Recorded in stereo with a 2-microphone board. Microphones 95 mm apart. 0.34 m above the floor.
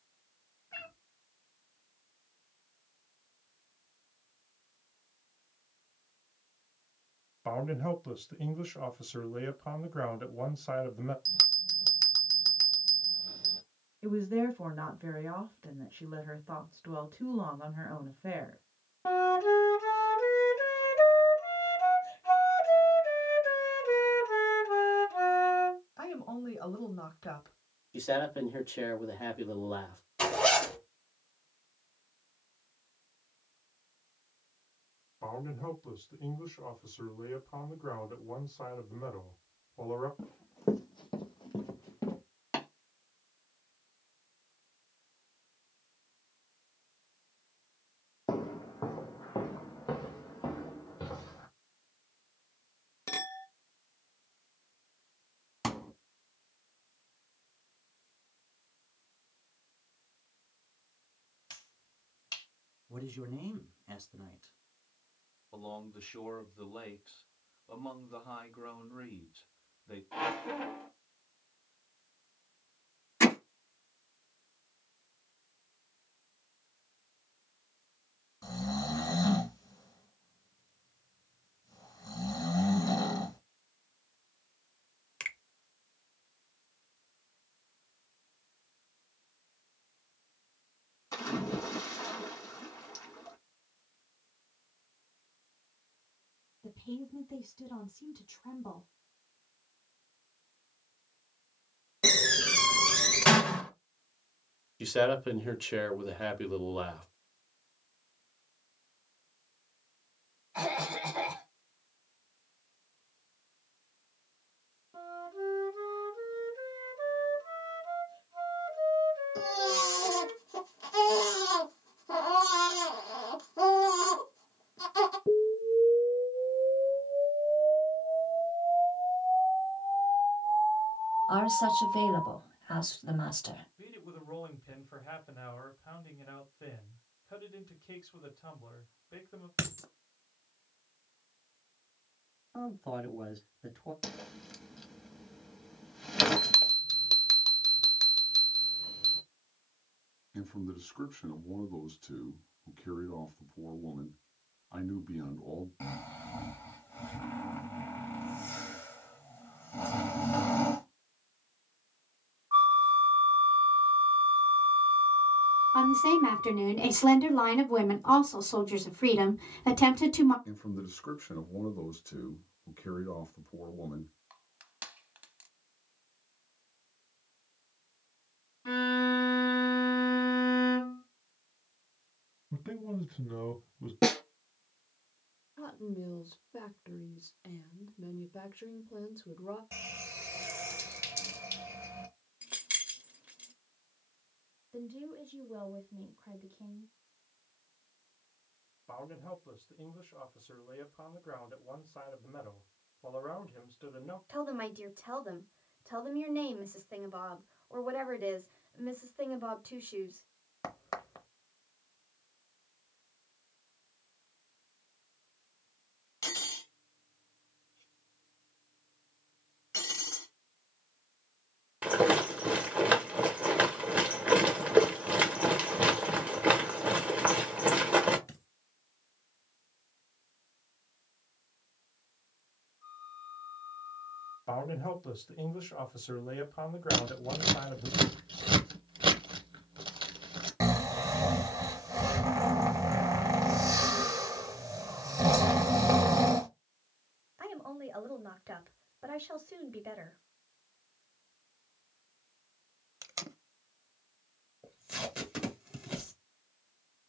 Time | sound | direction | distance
0.7 | a cat meowing | 35° left (ahead or behind) | 1.2 m
7.5 | a man speaking | centre (ahead or behind) | 1.5 m
11.2 | a bell | 45° right (ahead or behind) | 0.9 m
14.0 | a woman speaking | 25° right (ahead or behind) | 1.2 m
19.1 | a flute | 35° left (ahead or behind) | 0.8 m
26.0 | a woman speaking | 45° left (ahead or behind) | 2 m
27.9 | a man speaking | 30° left (ahead or behind) | 2 m
30.2 | a zipper | 10° left (ahead or behind) | 1.3 m
35.2 | a man speaking | 40° left (ahead or behind) | 2.5 m
40.2 | running footsteps | 15° left (ahead or behind) | 1.3 m
42.5 | tapping | 30° left (ahead or behind) | 2 m
48.3 | footsteps | 50° left (ahead or behind) | 0.6 m
53.1 | a clink | 30° left (ahead or behind) | 1.0 m
55.6 | a thud | centre (ahead or behind) | 0.5 m
61.5 | a finger snap | 50° left (ahead or behind) | 1.5 m
62.9 | a man speaking | 30° right (ahead or behind) | 1.3 m
65.5 | a man speaking | 15° left (ahead or behind) | 1.3 m
70.1 | a squeak | 10° left (ahead or behind) | 1.7 m
73.2 | hammering | 30° left (ahead or behind) | 2 m
78.4 | snoring | 45° left (ahead or behind) | 1.1 m
85.2 | a finger snap | 15° left (ahead or behind) | 0.6 m
91.1 | a splash | 40° left (ahead or behind) | 1.7 m
96.6 | a woman speaking | 50° left (ahead or behind) | 2 m
102.0 | a door slam | 10° left (ahead or behind) | 0.9 m
104.8 | a man speaking | centre (ahead or behind) | 0.9 m
110.5 | a cough | 15° right (ahead or behind) | 1.7 m
114.9 | a flute | 55° right (ahead or behind) | 0.8 m
119.3 | a baby crying | 40° left (ahead or behind) | 2 m
125.3 | an explosion | 5° right (ahead or behind) | 2 m
131.3 | a woman speaking | 55° left (ahead or behind) | 1.5 m
133.8 | a man speaking | 45° left (ahead or behind) | 1.9 m
139.6 | a dropped coin | 30° right (ahead or behind) | 0.6 m
142.5 | a man speaking | 5° left (ahead or behind) | 2 m
144.0 | a whoosh | 5° left (ahead or behind) | 0.7 m
146.4 | a bell | 45° right (ahead or behind) | 0.7 m
150.3 | a man speaking | 5° left (ahead or behind) | 2 m
155.8 | snoring | 25° left (ahead or behind) | 1.0 m
162.5 | a flute | 75° right (ahead or behind) | 0.5 m
165.7 | a woman speaking | 40° left (ahead or behind) | 1.8 m
170.4 | a man speaking | 30° left (ahead or behind) | 1.2 m
174.3 | crushing | 20° right (ahead or behind) | 0.7 m
178.7 | a violin | 50° left (ahead or behind) | 2.5 m
182.5 | a man speaking | 5° right (ahead or behind) | 2.5 m
184.0 | a snare drum | 5° left (ahead or behind) | 1.1 m
185.6 | a woman speaking | 25° left (ahead or behind) | 0.9 m
189.7 | a running tap | 30° right (ahead or behind) | 0.9 m
192.4 | keys jangling | 15° right (ahead or behind) | 0.6 m
194.7 | a woman speaking | 25° right (ahead or behind) | 1.4 m
198.9 | a man speaking | 20° left (ahead or behind) | 1.3 m
204.3 | a woman speaking | 20° right (ahead or behind) | 1.0 m
210.6 | a crack | 40° left (ahead or behind) | 0.8 m
216.2 | cutlery clinking | 35° left (ahead or behind) | 1.2 m
221.8 | a rattle | 15° right (ahead or behind) | 1.1 m
228.3 | a dropped coin | 35° left (ahead or behind) | 2 m
232.8 | a flute | 20° left (ahead or behind) | 1.5 m
234.5 | a man speaking | 50° left (ahead or behind) | 1.7 m
236.9 | scissors | 65° right (ahead or behind) | 0.6 m
240.6 | snoring | 35° right (ahead or behind) | 0.6 m
247.4 | a woman speaking | 25° right (ahead or behind) | 1.0 m
253.0 | tape being pulled | 35° right (ahead or behind) | 0.5 m
254.6 | tape being pulled | 10° right (ahead or behind) | 1.6 m